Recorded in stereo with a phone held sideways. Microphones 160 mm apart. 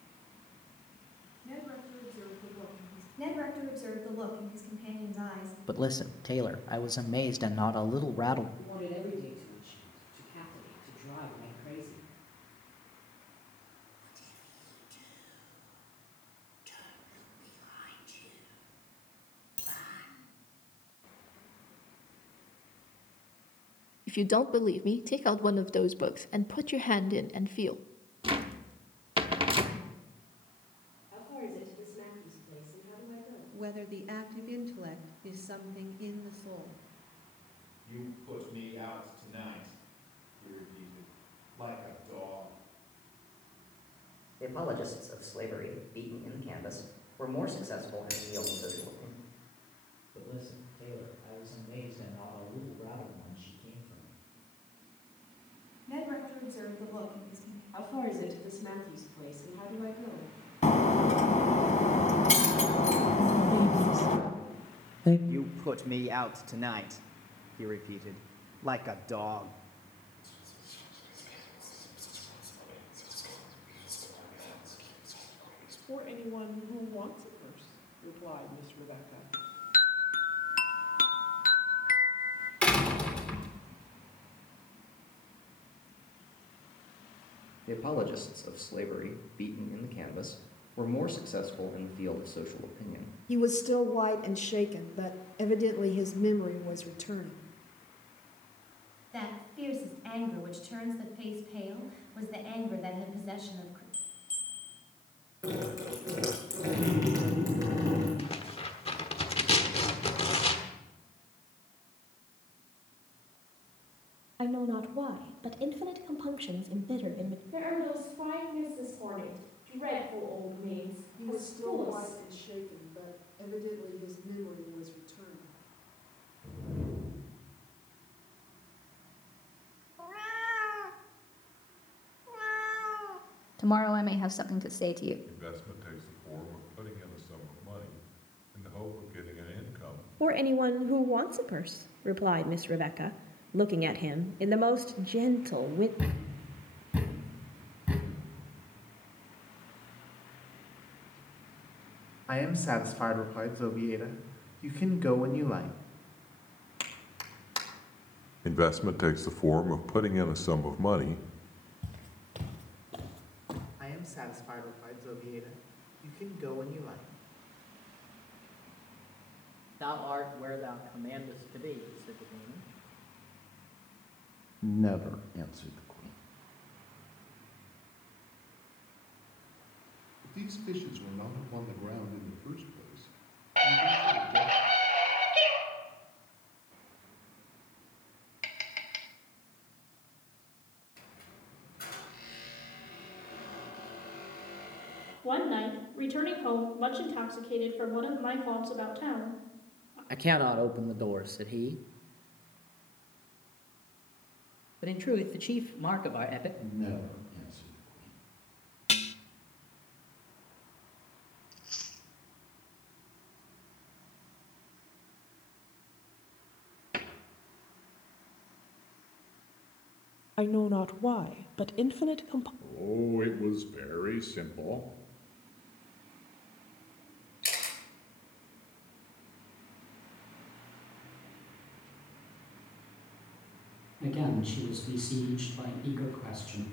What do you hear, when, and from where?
1.4 s a woman speaking: 5° left (ahead or behind), 6.5 m
3.2 s a woman speaking: 5° right (ahead or behind), 8.5 m
5.7 s a man speaking: 25° left (ahead or behind), 1.0 m
8.6 s a man speaking: 80° left, 3.5 m
14.0 s whispering: 85° left, 4 m
19.6 s a dropped coin: 15° left (ahead or behind), 3.5 m
24.1 s a woman speaking: 55° left (ahead or behind), 0.6 m
28.2 s a cupboard door: 35° right (ahead or behind), 1.0 m
31.1 s a woman speaking: 60° left (ahead or behind), 3.5 m
33.5 s a woman speaking: 80° right, 2.0 m
37.9 s a man speaking: 35° right (ahead or behind), 8 m
44.4 s a man speaking: 15° left (ahead or behind), 6 m
48.1 s dishes clattering: 70° left (ahead or behind), 2 m
50.1 s a man speaking: 30° left (ahead or behind), 4 m
55.9 s a woman speaking: 15° left (ahead or behind), 7.5 m
57.7 s a woman speaking: 20° left (ahead or behind), 8.5 m
60.6 s breaking glass: 50° left (ahead or behind), 2.0 m
63.2 s a woman speaking: 20° left (ahead or behind), 1.3 m
65.3 s a man speaking: 20° right (ahead or behind), 0.7 m
70.2 s whispering: 80° left, 8 m
75.9 s a woman speaking: 50° left (ahead or behind), 3 m
79.3 s a chime: 60° left (ahead or behind), 0.6 m
82.6 s a door slam: 5° left (ahead or behind), 3.5 m
87.7 s a man speaking: 60° left (ahead or behind), 1.7 m
93.3 s a woman speaking: 50° left (ahead or behind), 1.6 m
99.1 s a woman speaking: centre (ahead or behind), 6.5 m
103.9 s a bell: 65° left (ahead or behind), 3.5 m
105.4 s dripping: 20° right (ahead or behind), 7.5 m
108.2 s tearing paper: 40° left (ahead or behind), 1.4 m
114.4 s a woman speaking: 40° right (ahead or behind), 2.0 m
117.5 s a woman speaking: 50° right (ahead or behind), 4.5 m
121.2 s a woman speaking: 25° left (ahead or behind), 3 m
126.4 s a whoosh: 5° right (ahead or behind), 3.5 m
130.0 s a cat meowing: 5° right (ahead or behind), 1.1 m
133.6 s a woman speaking: 25° left (ahead or behind), 0.9 m
135.3 s a man speaking: 5° left (ahead or behind), 5.5 m
140.2 s a woman speaking: 65° right (ahead or behind), 0.8 m
146.0 s a thud: 10° right (ahead or behind), 2.5 m
152.3 s a man speaking: 10° left (ahead or behind), 2.0 m
156.8 s a clap: 35° left (ahead or behind), 2.5 m
158.4 s a man speaking: 20° left (ahead or behind), 0.8 m
161.8 s footsteps: 55° right (ahead or behind), 2.5 m; by 163.7 s 30° right (ahead or behind), 2.5 m
163.8 s a man speaking: 5° right (ahead or behind), 3.5 m
169.8 s a man speaking: 15° right (ahead or behind), 1.8 m
174.6 s a man speaking: 20° left (ahead or behind), 0.8 m
180.2 s a man speaking: 75° right (ahead or behind), 2 m
183.6 s a scream: 55° right (ahead or behind), 4 m
188.4 s tapping: 50° left (ahead or behind), 1.2 m
191.0 s a squeak: 75° left (ahead or behind), 5.5 m
195.2 s a woman speaking: 45° left (ahead or behind), 4 m
200.1 s a man speaking: 70° right (ahead or behind), 0.8 m
204.8 s a man speaking: 60° left (ahead or behind), 1.5 m
206.6 s a man speaking: 70° left (ahead or behind), 4 m
208.9 s dishes clattering: 45° left (ahead or behind), 0.5 m
211.5 s chewing: 5° left (ahead or behind), 1.3 m
216.9 s a cupboard door: 60° right (ahead or behind), 1.4 m
220.4 s a woman speaking: 35° left (ahead or behind), 0.6 m
222.6 s a man speaking: 75° left (ahead or behind), 1.6 m
227.4 s a camera shutter: 75° left (ahead or behind), 3.5 m
234.0 s a man speaking: 5° left (ahead or behind), 9.5 m